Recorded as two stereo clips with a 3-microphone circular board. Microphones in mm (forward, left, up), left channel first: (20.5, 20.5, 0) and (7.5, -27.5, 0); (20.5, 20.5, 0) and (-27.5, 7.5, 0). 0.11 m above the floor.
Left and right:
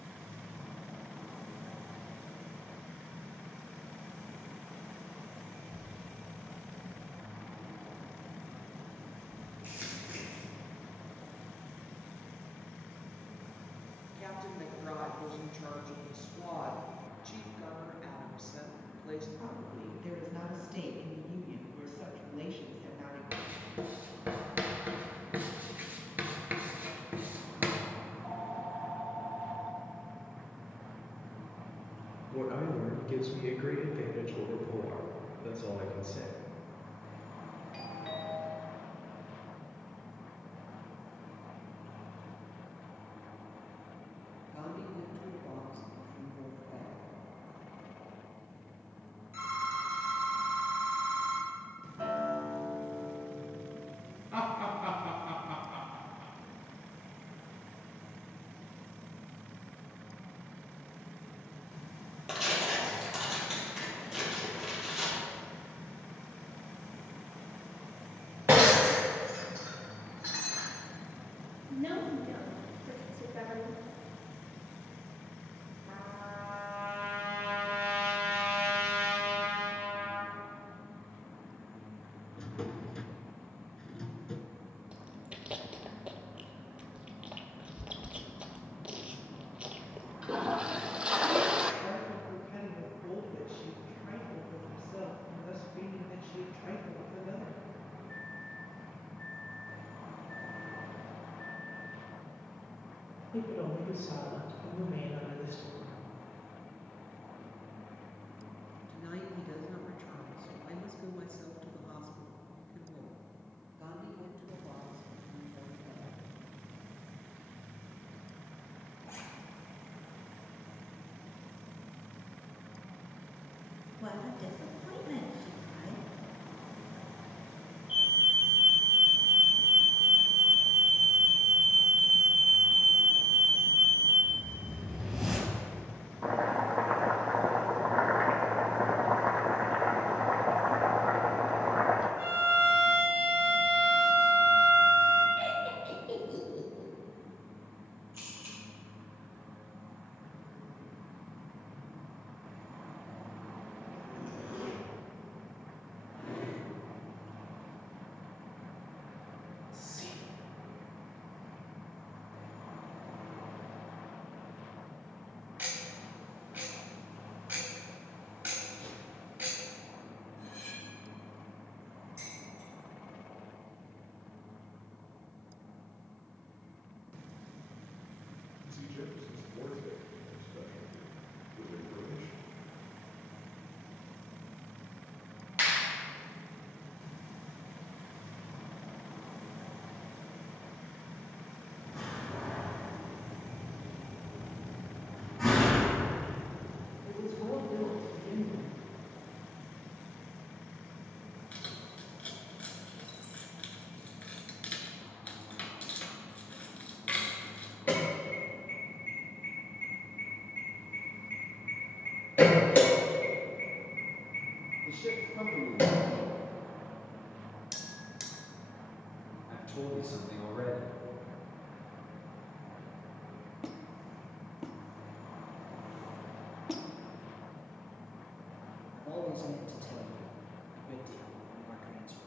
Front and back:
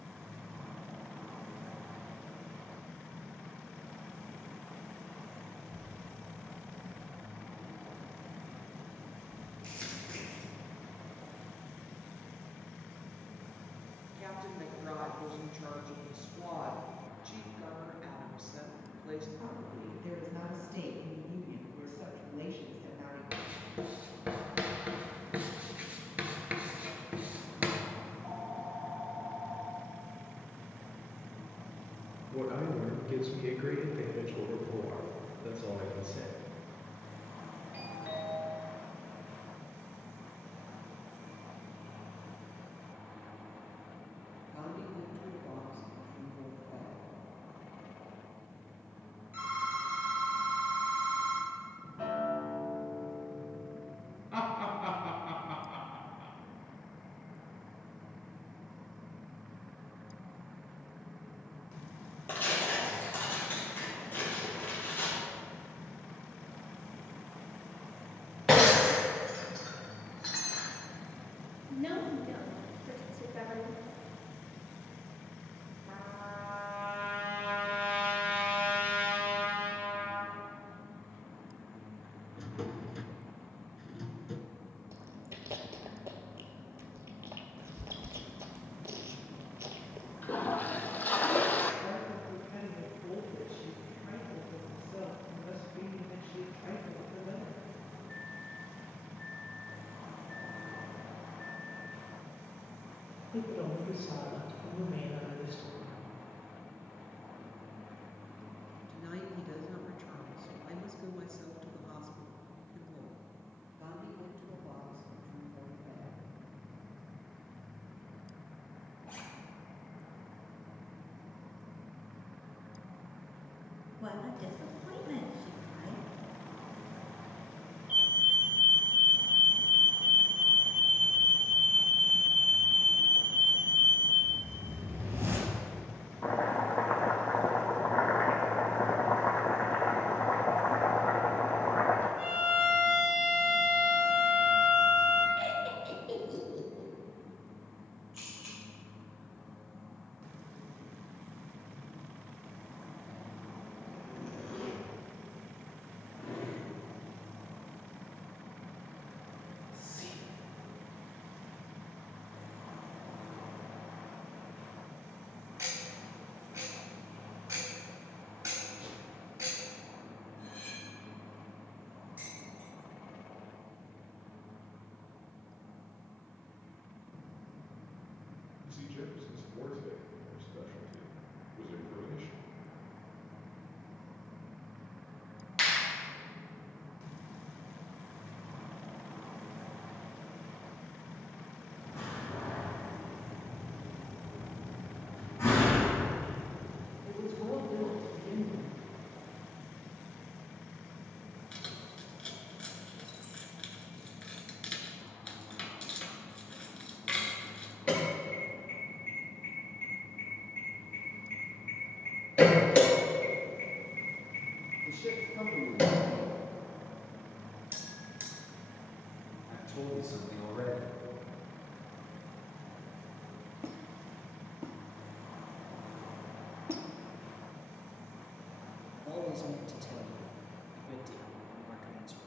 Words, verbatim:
Captain McBride was in charge of the squad. Chief Gunner Adamson placed... Probably there is not a state in the Union where such relations have not existed. What I learned gives me a great advantage over Pilar. That's all I can say. Pounding the toolbox approval flag. No, you don't, protested Beverly. Trifle for petting a goldfish, he trifled with himself, and thus feigning that she had trifled with another. They could only be silent and remain under this token. Tonight he does not return, so I must go myself to the hospital. You can wait. Pounding the toolbox approval flag. What a disappointment, she cried. You see, Jefferson's forte, or specialty, was information. It was well built to begin with. The ship's company is speaking. I've told you something already. I've always meant to tell you a good deal, Remark answered.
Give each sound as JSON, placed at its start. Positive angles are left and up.
{"t": 5.5, "sound": "a child speaking", "azimuth_deg": -70, "distance_m": 1.8}
{"t": 9.6, "sound": "crumpling", "azimuth_deg": -55, "distance_m": 2.5}
{"t": 14.2, "sound": "a woman speaking", "azimuth_deg": 140, "distance_m": 1.4}
{"t": 19.4, "sound": "a woman speaking", "azimuth_deg": -170, "distance_m": 2.0}
{"t": 23.3, "sound": "writing", "azimuth_deg": -120, "distance_m": 0.9}
{"t": 28.1, "sound": "a phone ringing", "azimuth_deg": -105, "distance_m": 0.8}
{"t": 32.3, "sound": "a man speaking", "azimuth_deg": 135, "distance_m": 1.4}
{"t": 37.7, "sound": "a doorbell", "azimuth_deg": -170, "distance_m": 2.0}
{"t": 44.5, "sound": "a woman speaking", "azimuth_deg": 40, "distance_m": 2.5}
{"t": 49.3, "sound": "a phone ringing", "azimuth_deg": -115, "distance_m": 2.5}
{"t": 52.0, "sound": "a guitar", "azimuth_deg": -100, "distance_m": 3.0}
{"t": 54.3, "sound": "laughter", "azimuth_deg": -95, "distance_m": 2.0}
{"t": 62.3, "sound": "tearing paper", "azimuth_deg": -25, "distance_m": 3.0}
{"t": 68.5, "sound": "breaking glass", "azimuth_deg": -75, "distance_m": 3.0}
{"t": 71.7, "sound": "a woman speaking", "azimuth_deg": -85, "distance_m": 2.0}
{"t": 75.9, "sound": "a trumpet", "azimuth_deg": -115, "distance_m": 1.6}
{"t": 82.4, "sound": "a drawer", "azimuth_deg": 125, "distance_m": 0.5}
{"t": 84.9, "sound": "chewing", "azimuth_deg": -165, "distance_m": 0.8}
{"t": 90.2, "sound": "a toilet flushing", "azimuth_deg": -35, "distance_m": 0.5}
{"t": 91.8, "sound": "a woman speaking", "azimuth_deg": 35, "distance_m": 2.0}
{"t": 98.1, "sound": "a microwave", "azimuth_deg": 70, "distance_m": 1.3}
{"t": 103.3, "sound": "a woman speaking", "azimuth_deg": 55, "distance_m": 2.5}
{"t": 108.9, "sound": "a woman speaking", "azimuth_deg": 70, "distance_m": 1.1}
{"t": 113.8, "sound": "a woman speaking", "azimuth_deg": -130, "distance_m": 2.5}
{"t": 119.1, "sound": "a zipper", "azimuth_deg": 70, "distance_m": 1.9}
{"t": 124.0, "sound": "a woman speaking", "azimuth_deg": 145, "distance_m": 1.4}
{"t": 127.9, "sound": "a fire alarm", "azimuth_deg": -115, "distance_m": 2.5}
{"t": 134.2, "sound": "a whoosh", "azimuth_deg": -175, "distance_m": 1.8}
{"t": 136.2, "sound": "chopping", "azimuth_deg": -35, "distance_m": 0.9}
{"t": 142.2, "sound": "a violin", "azimuth_deg": -110, "distance_m": 1.5}
{"t": 145.4, "sound": "laughter", "azimuth_deg": 95, "distance_m": 1.4}
{"t": 148.1, "sound": "a camera shutter", "azimuth_deg": -85, "distance_m": 3.0}
{"t": 153.9, "sound": "a zipper", "azimuth_deg": -55, "distance_m": 2.5}
{"t": 156.1, "sound": "a drawer", "azimuth_deg": 25, "distance_m": 3.0}
{"t": 159.7, "sound": "whispering", "azimuth_deg": -5, "distance_m": 1.4}
{"t": 165.6, "sound": "ticking", "azimuth_deg": -150, "distance_m": 2.5}
{"t": 168.8, "sound": "a whoosh", "azimuth_deg": 130, "distance_m": 1.1}
{"t": 170.4, "sound": "cutlery clinking", "azimuth_deg": 55, "distance_m": 3.0}
{"t": 172.2, "sound": "dishes clattering", "azimuth_deg": -110, "distance_m": 3.0}
{"t": 178.7, "sound": "a man speaking", "azimuth_deg": -100, "distance_m": 2.0}
{"t": 185.6, "sound": "a clap", "azimuth_deg": -70, "distance_m": 3.0}
{"t": 191.9, "sound": "a door slam", "azimuth_deg": -10, "distance_m": 3.0}
{"t": 197.1, "sound": "a woman speaking", "azimuth_deg": 70, "distance_m": 3.0}
{"t": 201.5, "sound": "keys jangling", "azimuth_deg": 65, "distance_m": 1.0}
{"t": 207.9, "sound": "an alarm", "azimuth_deg": 55, "distance_m": 2.5}
{"t": 214.8, "sound": "a man speaking", "azimuth_deg": 25, "distance_m": 2.5}
{"t": 217.7, "sound": "a bell", "azimuth_deg": 180, "distance_m": 1.8}
{"t": 219.5, "sound": "a man speaking", "azimuth_deg": 20, "distance_m": 3.5}
{"t": 223.6, "sound": "a squeak", "azimuth_deg": 175, "distance_m": 1.0}
{"t": 228.9, "sound": "a man speaking", "azimuth_deg": 100, "distance_m": 1.4}